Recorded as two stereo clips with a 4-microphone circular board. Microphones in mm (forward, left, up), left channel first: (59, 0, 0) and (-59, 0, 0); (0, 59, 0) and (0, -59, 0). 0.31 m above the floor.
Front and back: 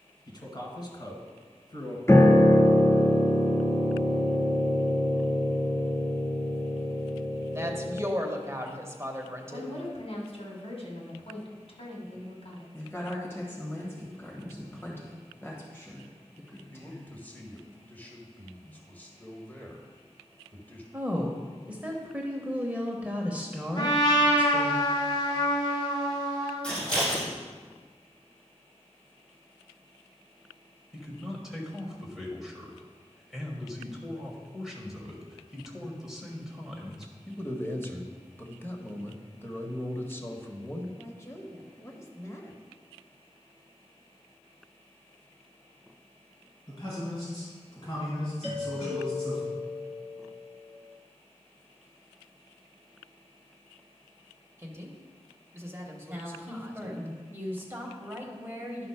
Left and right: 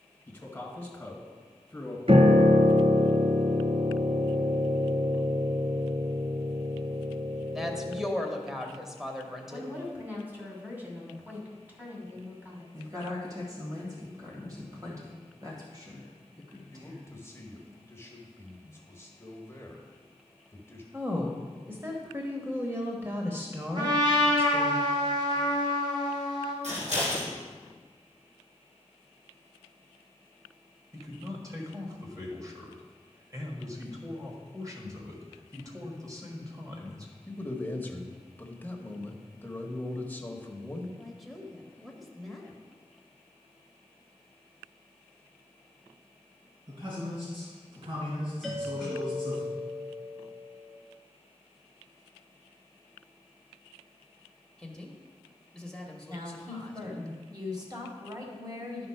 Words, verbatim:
He took off his coat, threw a... That's your lookout, his father grunted. One would have pronounced her a virgin on the point of turning the little guy. You've got architects and landscape gardeners in plenty, that's for sure. You could take to see if Bishop Beans was still there. The oh, is that pretty little yellow dot a star? He could not take off the fatal shirt, and as he tore off portions of it, he tore at the same time. He would have answered, but at that moment, there unrolled itself from one... Why, Julia, what is the matter? The pessimists, the communists, and socialists of... Indeed. Missus Adams looks hot. Now, Keith Burton, you stop right where you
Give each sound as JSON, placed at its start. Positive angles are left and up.
{"t": 0.3, "sound": "a man speaking", "azimuth_deg": 25, "distance_m": 1.9}
{"t": 2.1, "sound": "a piano", "azimuth_deg": -65, "distance_m": 0.7}
{"t": 7.5, "sound": "a woman speaking", "azimuth_deg": -170, "distance_m": 0.9}
{"t": 9.5, "sound": "a woman speaking", "azimuth_deg": -15, "distance_m": 2.5}
{"t": 12.7, "sound": "a woman speaking", "azimuth_deg": -55, "distance_m": 1.8}
{"t": 16.7, "sound": "a man speaking", "azimuth_deg": 60, "distance_m": 1.5}
{"t": 20.9, "sound": "a woman speaking", "azimuth_deg": -125, "distance_m": 0.9}
{"t": 23.8, "sound": "a trumpet", "azimuth_deg": -45, "distance_m": 2.5}
{"t": 26.6, "sound": "scissors", "azimuth_deg": -80, "distance_m": 3.5}
{"t": 30.9, "sound": "a man speaking", "azimuth_deg": -95, "distance_m": 1.4}
{"t": 37.3, "sound": "a man speaking", "azimuth_deg": 40, "distance_m": 1.0}
{"t": 41.0, "sound": "a woman speaking", "azimuth_deg": 5, "distance_m": 1.1}
{"t": 46.7, "sound": "a man speaking", "azimuth_deg": -50, "distance_m": 3.5}
{"t": 48.4, "sound": "a doorbell", "azimuth_deg": -5, "distance_m": 3.5}
{"t": 54.6, "sound": "a woman speaking", "azimuth_deg": 165, "distance_m": 1.0}
{"t": 56.1, "sound": "a woman speaking", "azimuth_deg": -120, "distance_m": 1.7}